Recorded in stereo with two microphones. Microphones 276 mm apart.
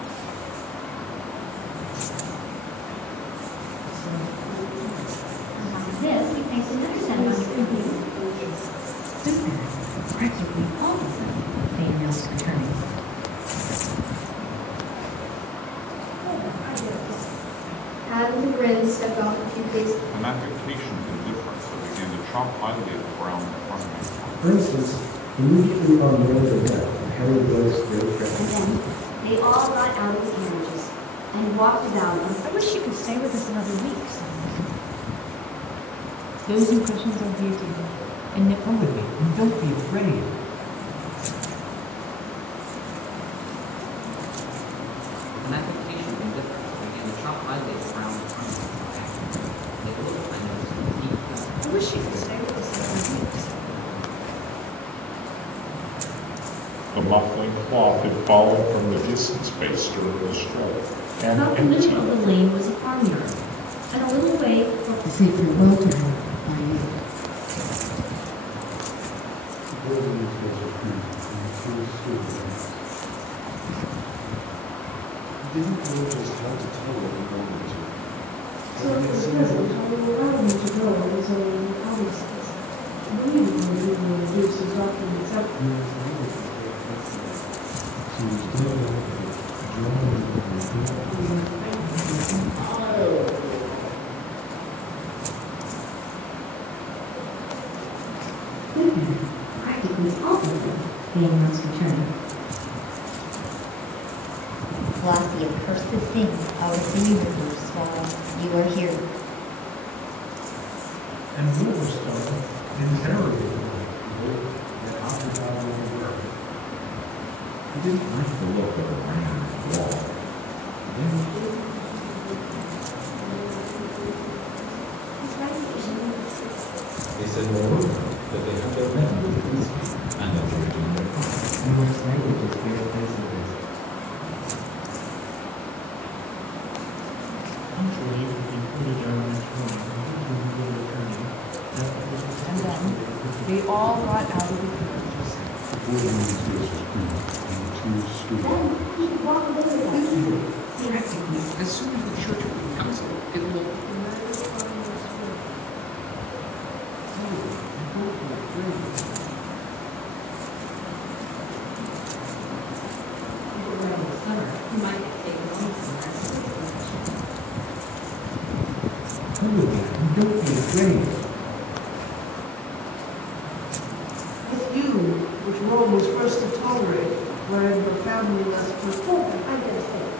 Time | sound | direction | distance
3.8 | a woman speaking | 40° right (ahead or behind) | 4.5 m
5.5 | a woman speaking | 25° left (ahead or behind) | 2.5 m
7.1 | a woman speaking | 35° right (ahead or behind) | 2.5 m
9.2 | a woman speaking | 35° right (ahead or behind) | 1.3 m
16.2 | a woman speaking | 65° right (ahead or behind) | 4 m
18.1 | a woman speaking | 40° right (ahead or behind) | 4 m
20.0 | a man speaking | centre (ahead or behind) | 1.5 m
24.4 | a man speaking | 40° right (ahead or behind) | 1.5 m
28.4 | a woman speaking | 50° right (ahead or behind) | 2.5 m
32.4 | a woman speaking | 5° right (ahead or behind) | 1.0 m
36.5 | a woman speaking | centre (ahead or behind) | 1.8 m
38.6 | a man speaking | 5° right (ahead or behind) | 1.8 m
45.4 | a man speaking | 60° right (ahead or behind) | 3 m
51.6 | a woman speaking | 35° left (ahead or behind) | 1.1 m
57.0 | a man speaking | 30° right (ahead or behind) | 1.2 m
61.3 | a woman speaking | 60° right (ahead or behind) | 3 m
65.0 | a woman speaking | 40° left (ahead or behind) | 1.3 m
69.7 | a man speaking | 70° right (ahead or behind) | 5 m
75.4 | a man speaking | 40° right (ahead or behind) | 3 m
78.8 | a woman speaking | 70° right (ahead or behind) | 3.5 m
85.6 | a man speaking | 25° left (ahead or behind) | 1.6 m
88.1 | a man speaking | 55° left (ahead or behind) | 1.7 m
91.1 | a woman speaking | 45° right (ahead or behind) | 3.5 m
92.5 | a man speaking | 30° right (ahead or behind) | 4 m
98.8 | a woman speaking | 60° right (ahead or behind) | 2.5 m
105.0 | a woman speaking | 25° left (ahead or behind) | 1.4 m
111.3 | a man speaking | 10° right (ahead or behind) | 3.5 m
117.7 | a man speaking | 35° right (ahead or behind) | 3 m
121.3 | a woman speaking | 70° right (ahead or behind) | 4.5 m
125.2 | a woman speaking | 45° right (ahead or behind) | 3.5 m
127.2 | a man speaking | 40° right (ahead or behind) | 3.5 m
131.6 | a man speaking | centre (ahead or behind) | 1.9 m
137.8 | a man speaking | 55° right (ahead or behind) | 2.0 m
142.5 | a woman speaking | 5° right (ahead or behind) | 1.1 m
145.7 | a man speaking | 25° right (ahead or behind) | 1.6 m
148.4 | a woman speaking | 45° right (ahead or behind) | 4.5 m
149.9 | a woman speaking | 30° right (ahead or behind) | 1.7 m
151.6 | a man speaking | 50° right (ahead or behind) | 1.4 m
153.7 | a woman speaking | 30° left (ahead or behind) | 1.2 m
157.2 | a man speaking | 40° right (ahead or behind) | 3.5 m
163.5 | a woman speaking | 20° left (ahead or behind) | 2.5 m
169.4 | a man speaking | 40° right (ahead or behind) | 1.4 m
174.5 | a woman speaking | 25° right (ahead or behind) | 2.5 m
179.0 | a woman speaking | 35° right (ahead or behind) | 5 m